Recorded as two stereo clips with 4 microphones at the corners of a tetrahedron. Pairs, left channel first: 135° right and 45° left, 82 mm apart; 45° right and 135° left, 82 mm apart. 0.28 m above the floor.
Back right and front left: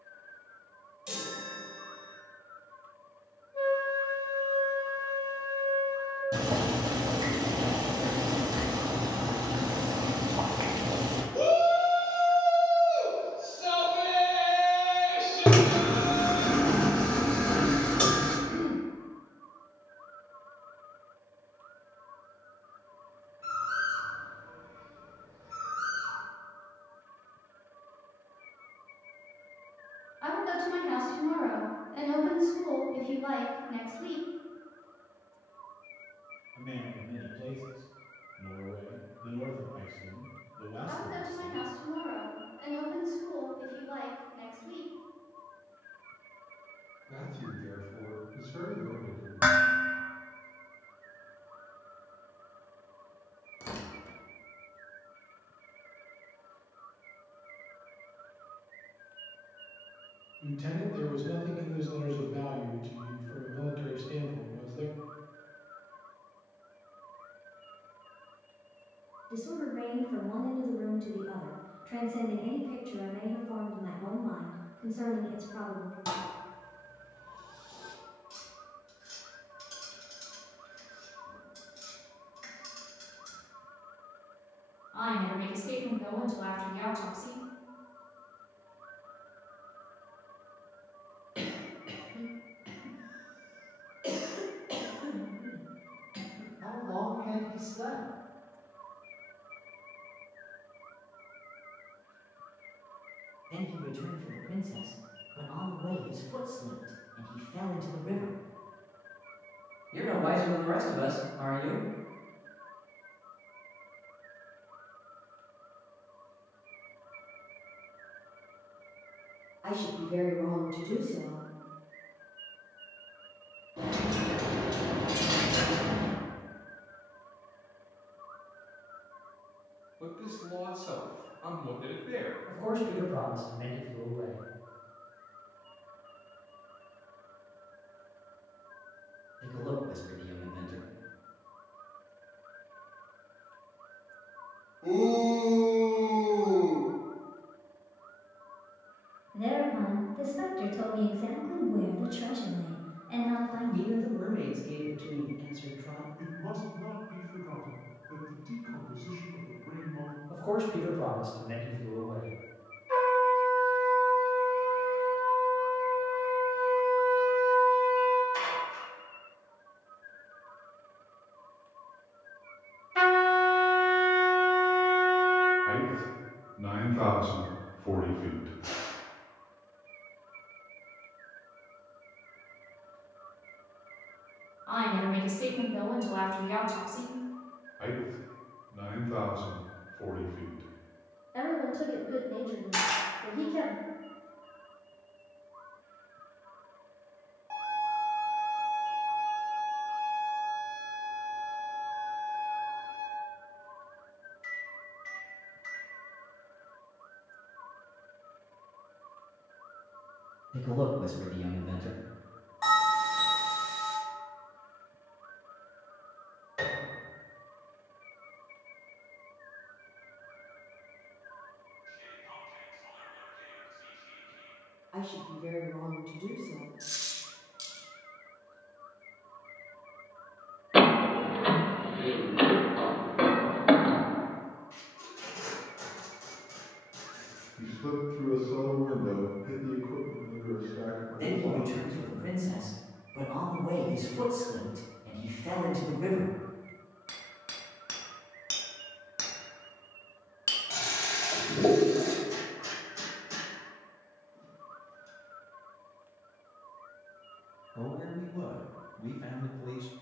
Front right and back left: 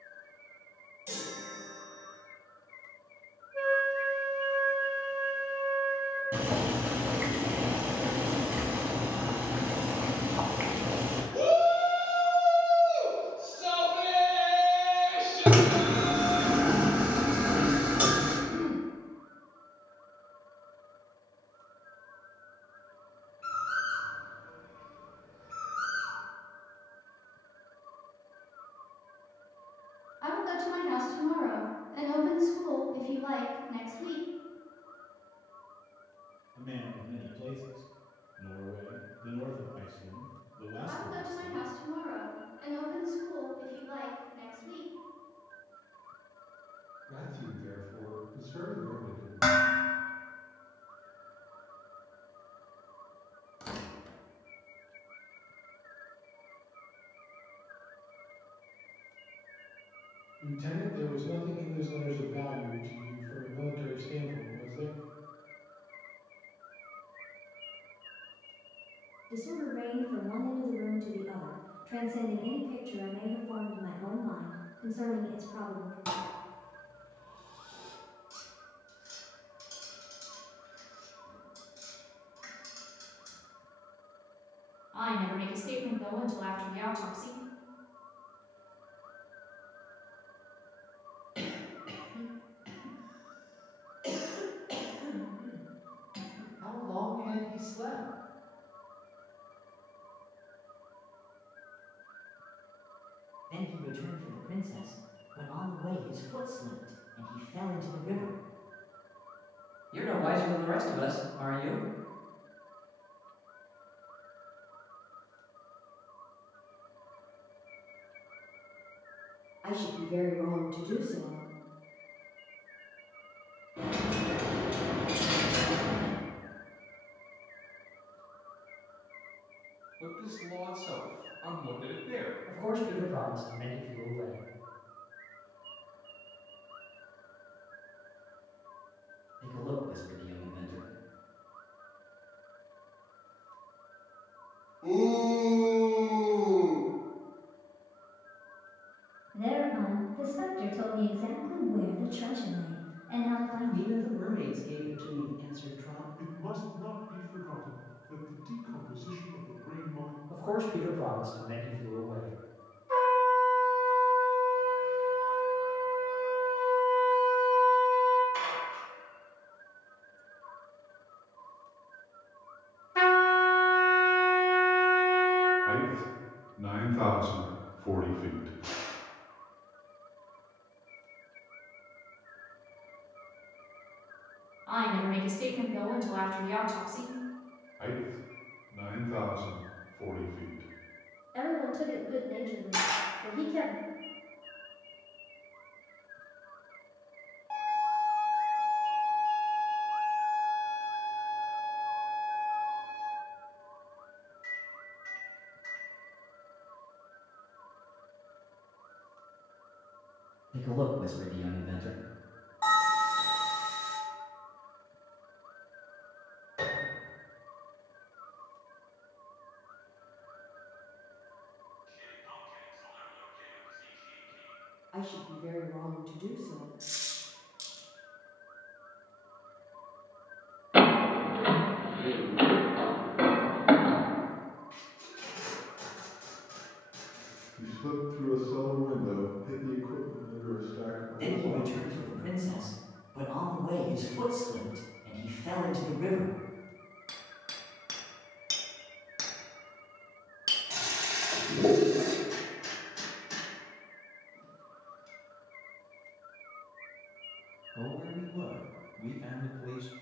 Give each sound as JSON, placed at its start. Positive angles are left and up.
{"t": 1.1, "sound": "a chime", "azimuth_deg": 115, "distance_m": 0.7}
{"t": 3.5, "sound": "a flute", "azimuth_deg": -140, "distance_m": 0.8}
{"t": 6.3, "sound": "boiling", "azimuth_deg": 70, "distance_m": 0.6}
{"t": 11.3, "sound": "a shout", "azimuth_deg": -170, "distance_m": 1.1}
{"t": 15.5, "sound": "a drill", "azimuth_deg": 170, "distance_m": 0.6}
{"t": 18.5, "sound": "throat clearing", "azimuth_deg": -125, "distance_m": 1.2}
{"t": 23.4, "sound": "a bird", "azimuth_deg": 25, "distance_m": 1.7}
{"t": 30.2, "sound": "a woman speaking", "azimuth_deg": -65, "distance_m": 1.4}
{"t": 36.5, "sound": "a man speaking", "azimuth_deg": 155, "distance_m": 1.9}
{"t": 40.9, "sound": "a woman speaking", "azimuth_deg": 180, "distance_m": 1.9}
{"t": 47.1, "sound": "a man speaking", "azimuth_deg": 130, "distance_m": 1.5}
{"t": 49.4, "sound": "dishes clattering", "azimuth_deg": 55, "distance_m": 0.7}
{"t": 53.6, "sound": "tearing paper", "azimuth_deg": -110, "distance_m": 0.5}
{"t": 60.4, "sound": "a man speaking", "azimuth_deg": -40, "distance_m": 1.2}
{"t": 69.3, "sound": "a woman speaking", "azimuth_deg": 150, "distance_m": 1.3}
{"t": 76.0, "sound": "a thud", "azimuth_deg": -120, "distance_m": 0.9}
{"t": 78.3, "sound": "tapping", "azimuth_deg": 130, "distance_m": 1.9}
{"t": 84.9, "sound": "a woman speaking", "azimuth_deg": -150, "distance_m": 1.7}
{"t": 91.3, "sound": "a cough", "azimuth_deg": 80, "distance_m": 0.9}
{"t": 96.6, "sound": "a woman speaking", "azimuth_deg": 25, "distance_m": 1.6}
{"t": 103.5, "sound": "a man speaking", "azimuth_deg": 165, "distance_m": 1.1}
{"t": 109.9, "sound": "a man speaking", "azimuth_deg": 55, "distance_m": 1.2}
{"t": 119.6, "sound": "a woman speaking", "azimuth_deg": 80, "distance_m": 1.1}
{"t": 123.8, "sound": "a dropped coin", "azimuth_deg": 65, "distance_m": 0.8}
{"t": 130.0, "sound": "a man speaking", "azimuth_deg": 80, "distance_m": 1.0}
{"t": 132.5, "sound": "a man speaking", "azimuth_deg": 60, "distance_m": 1.3}
{"t": 139.4, "sound": "a man speaking", "azimuth_deg": -35, "distance_m": 1.0}
{"t": 144.8, "sound": "a shout", "azimuth_deg": 40, "distance_m": 1.1}
{"t": 149.3, "sound": "a woman speaking", "azimuth_deg": 125, "distance_m": 1.2}
{"t": 153.5, "sound": "a woman speaking", "azimuth_deg": 110, "distance_m": 1.6}
{"t": 156.2, "sound": "a man speaking", "azimuth_deg": 35, "distance_m": 1.3}
{"t": 160.3, "sound": "a man speaking", "azimuth_deg": 135, "distance_m": 1.5}
{"t": 162.9, "sound": "a trumpet", "azimuth_deg": 110, "distance_m": 0.8}
{"t": 168.3, "sound": "dishes clattering", "azimuth_deg": -165, "distance_m": 1.1}
{"t": 172.9, "sound": "a trumpet", "azimuth_deg": -35, "distance_m": 1.1}
{"t": 175.7, "sound": "a man speaking", "azimuth_deg": 5, "distance_m": 1.5}
{"t": 178.6, "sound": "a crack", "azimuth_deg": -150, "distance_m": 1.6}
{"t": 184.7, "sound": "a woman speaking", "azimuth_deg": -160, "distance_m": 1.5}
{"t": 187.8, "sound": "a man speaking", "azimuth_deg": -65, "distance_m": 1.2}
{"t": 191.3, "sound": "a woman speaking", "azimuth_deg": -145, "distance_m": 1.0}
{"t": 192.7, "sound": "a camera shutter", "azimuth_deg": 135, "distance_m": 1.8}
{"t": 197.5, "sound": "a violin", "azimuth_deg": 20, "distance_m": 0.9}
{"t": 204.4, "sound": "a microwave", "azimuth_deg": 130, "distance_m": 1.6}
{"t": 210.5, "sound": "a man speaking", "azimuth_deg": 90, "distance_m": 1.7}
{"t": 212.6, "sound": "a bell", "azimuth_deg": -35, "distance_m": 1.6}
{"t": 216.6, "sound": "a piano", "azimuth_deg": 145, "distance_m": 2.0}
{"t": 221.9, "sound": "whispering", "azimuth_deg": -165, "distance_m": 1.4}
{"t": 224.9, "sound": "a woman speaking", "azimuth_deg": 10, "distance_m": 1.0}
{"t": 226.8, "sound": "a dropped coin", "azimuth_deg": 85, "distance_m": 0.5}
{"t": 230.7, "sound": "a door slam", "azimuth_deg": 120, "distance_m": 0.6}
{"t": 234.7, "sound": "tape being pulled", "azimuth_deg": -95, "distance_m": 1.1}
{"t": 237.6, "sound": "a man speaking", "azimuth_deg": -60, "distance_m": 1.5}
{"t": 241.2, "sound": "a man speaking", "azimuth_deg": 30, "distance_m": 1.8}
{"t": 247.1, "sound": "hammering", "azimuth_deg": 175, "distance_m": 0.8}
{"t": 250.7, "sound": "a toilet flushing", "azimuth_deg": 175, "distance_m": 0.6}
{"t": 252.2, "sound": "a gunshot", "azimuth_deg": 50, "distance_m": 1.8}
{"t": 257.7, "sound": "a man speaking", "azimuth_deg": -120, "distance_m": 1.1}